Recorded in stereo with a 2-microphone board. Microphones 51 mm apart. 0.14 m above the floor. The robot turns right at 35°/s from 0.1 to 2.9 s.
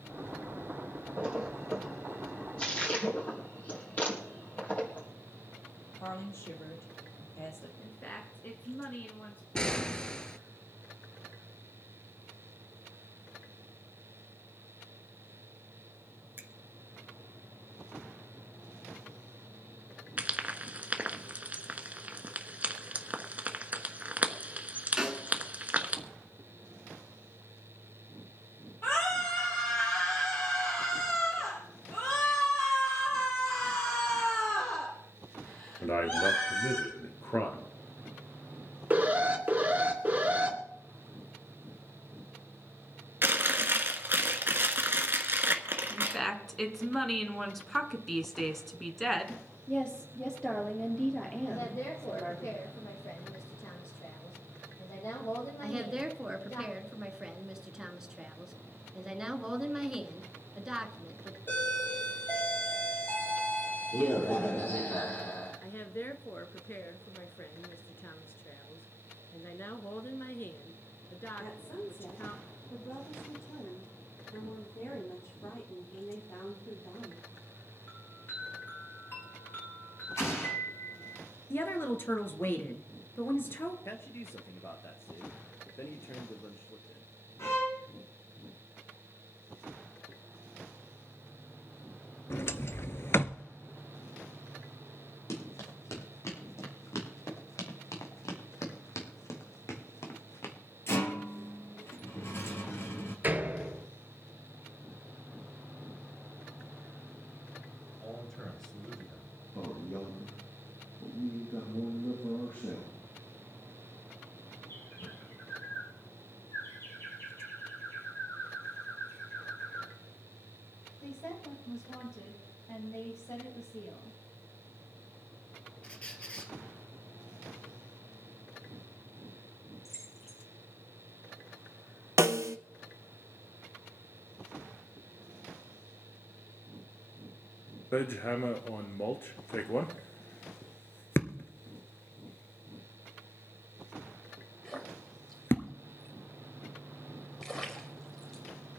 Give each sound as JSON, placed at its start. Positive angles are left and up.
{"t": 1.2, "sound": "a splash", "side_deg": -25, "distance_m": 4.5}
{"t": 6.0, "sound": "a woman speaking", "side_deg": 65, "distance_m": 3.5}
{"t": 7.8, "sound": "a woman speaking", "side_deg": 40, "distance_m": 1.4}
{"t": 9.6, "sound": "an explosion", "side_deg": 20, "distance_m": 0.6}
{"t": 16.4, "sound": "a finger snap", "side_deg": -45, "distance_m": 1.5}
{"t": 20.2, "sound": "frying", "side_deg": -30, "distance_m": 1.2}
{"t": 25.0, "sound": "a snare drum", "side_deg": -15, "distance_m": 2.0}
{"t": 28.8, "sound": "a scream", "side_deg": 45, "distance_m": 4.0}
{"t": 35.8, "sound": "a man speaking", "side_deg": 55, "distance_m": 2.5}
{"t": 38.9, "sound": "an alarm", "side_deg": -35, "distance_m": 2.5}
{"t": 43.2, "sound": "chewing", "side_deg": -45, "distance_m": 1.4}
{"t": 45.9, "sound": "a woman speaking", "side_deg": 5, "distance_m": 1.9}
{"t": 49.7, "sound": "a woman speaking", "side_deg": 15, "distance_m": 3.5}
{"t": 51.5, "sound": "a woman speaking", "side_deg": 70, "distance_m": 6.0}
{"t": 55.6, "sound": "a woman speaking", "side_deg": -10, "distance_m": 1.7}
{"t": 61.5, "sound": "a doorbell", "side_deg": 50, "distance_m": 7.0}
{"t": 65.6, "sound": "a woman speaking", "side_deg": 45, "distance_m": 1.6}
{"t": 71.4, "sound": "a woman speaking", "side_deg": 75, "distance_m": 6.0}
{"t": 77.9, "sound": "a chime", "side_deg": 40, "distance_m": 5.0}
{"t": 80.2, "sound": "an explosion", "side_deg": 70, "distance_m": 7.5}
{"t": 81.5, "sound": "a woman speaking", "side_deg": 50, "distance_m": 2.0}
{"t": 83.8, "sound": "a man speaking", "side_deg": 55, "distance_m": 2.0}
{"t": 87.4, "sound": "a violin", "side_deg": 75, "distance_m": 7.5}
{"t": 92.3, "sound": "a sliding door", "side_deg": 55, "distance_m": 0.6}
{"t": 95.3, "sound": "running footsteps", "side_deg": 70, "distance_m": 5.5}
{"t": 100.9, "sound": "a rattle", "side_deg": 60, "distance_m": 3.0}
{"t": 103.2, "sound": "a door slam", "side_deg": -35, "distance_m": 1.5}
{"t": 108.0, "sound": "a man speaking", "side_deg": 15, "distance_m": 5.5}
{"t": 109.5, "sound": "a man speaking", "side_deg": 40, "distance_m": 6.5}
{"t": 114.7, "sound": "a bird", "side_deg": 55, "distance_m": 4.5}
{"t": 121.0, "sound": "a woman speaking", "side_deg": 70, "distance_m": 6.5}
{"t": 125.8, "sound": "a squeak", "side_deg": 25, "distance_m": 1.7}
{"t": 129.8, "sound": "keys jangling", "side_deg": 80, "distance_m": 6.5}
{"t": 132.2, "sound": "a snare drum", "side_deg": -75, "distance_m": 0.8}
{"t": 137.9, "sound": "hammering", "side_deg": 50, "distance_m": 1.3}
{"t": 144.6, "sound": "a splash", "side_deg": 10, "distance_m": 4.5}